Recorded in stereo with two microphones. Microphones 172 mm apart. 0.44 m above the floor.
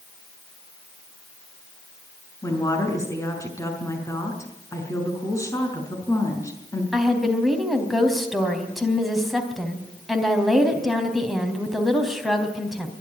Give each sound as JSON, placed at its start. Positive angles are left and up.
{"t": 2.4, "sound": "a woman speaking", "side_deg": 20, "distance_m": 5.5}
{"t": 6.9, "sound": "a woman speaking", "side_deg": 0, "distance_m": 3.5}